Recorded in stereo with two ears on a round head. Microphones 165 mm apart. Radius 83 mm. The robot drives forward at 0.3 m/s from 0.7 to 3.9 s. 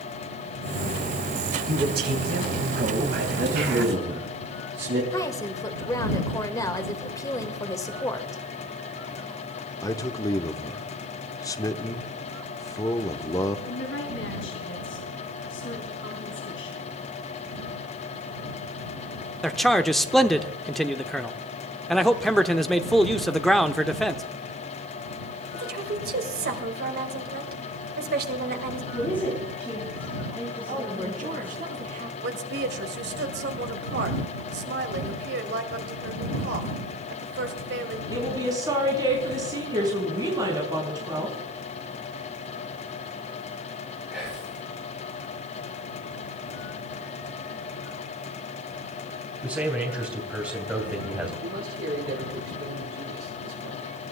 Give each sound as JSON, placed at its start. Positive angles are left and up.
{"t": 1.7, "sound": "a man speaking", "side_deg": -55, "distance_m": 3.5}
{"t": 3.4, "sound": "a man speaking", "side_deg": -75, "distance_m": 4.5}
{"t": 5.1, "sound": "a woman speaking", "side_deg": 20, "distance_m": 1.8}
{"t": 9.8, "sound": "a man speaking", "side_deg": 20, "distance_m": 0.8}
{"t": 13.7, "sound": "a woman speaking", "side_deg": 65, "distance_m": 3.0}
{"t": 19.4, "sound": "a man speaking", "side_deg": 0, "distance_m": 0.7}
{"t": 25.5, "sound": "a woman speaking", "side_deg": -55, "distance_m": 2.5}
{"t": 28.9, "sound": "a woman speaking", "side_deg": 10, "distance_m": 6.5}
{"t": 30.7, "sound": "a woman speaking", "side_deg": -45, "distance_m": 3.0}
{"t": 32.2, "sound": "a woman speaking", "side_deg": -60, "distance_m": 2.0}
{"t": 38.1, "sound": "a woman speaking", "side_deg": -20, "distance_m": 6.0}
{"t": 44.1, "sound": "whispering", "side_deg": -5, "distance_m": 9.5}
{"t": 49.4, "sound": "a man speaking", "side_deg": -10, "distance_m": 2.5}
{"t": 51.4, "sound": "a man speaking", "side_deg": -70, "distance_m": 8.5}